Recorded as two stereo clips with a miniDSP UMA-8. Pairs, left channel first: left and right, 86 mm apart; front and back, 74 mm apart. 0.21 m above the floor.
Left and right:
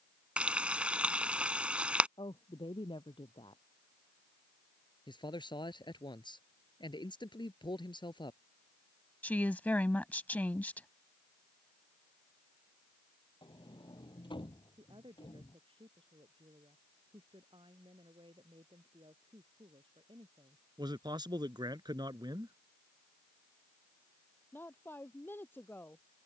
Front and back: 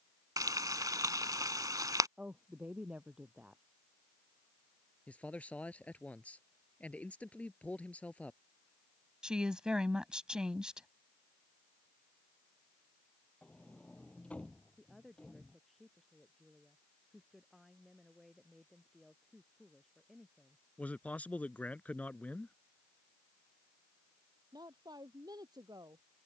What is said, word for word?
Oh, the baby never did that. His father saw it at once, and instantly pulled himself up. She is very much changed. The other dealers looked sheepishly at Julia, who stood eyeing them in a way that made them feel too foolish for anything. Was it possible that Grant could not win? Not five minutes ago.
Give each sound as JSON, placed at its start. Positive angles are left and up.
{"t": 0.4, "sound": "frying", "azimuth_deg": -165}
{"t": 2.2, "sound": "a woman speaking", "azimuth_deg": 105}
{"t": 5.1, "sound": "a man speaking", "azimuth_deg": 70}
{"t": 9.2, "sound": "a woman speaking", "azimuth_deg": 120}
{"t": 13.4, "sound": "a sliding door", "azimuth_deg": 70}
{"t": 14.8, "sound": "a woman speaking", "azimuth_deg": -90}
{"t": 20.8, "sound": "a man speaking", "azimuth_deg": -70}
{"t": 24.5, "sound": "a woman speaking", "azimuth_deg": 155}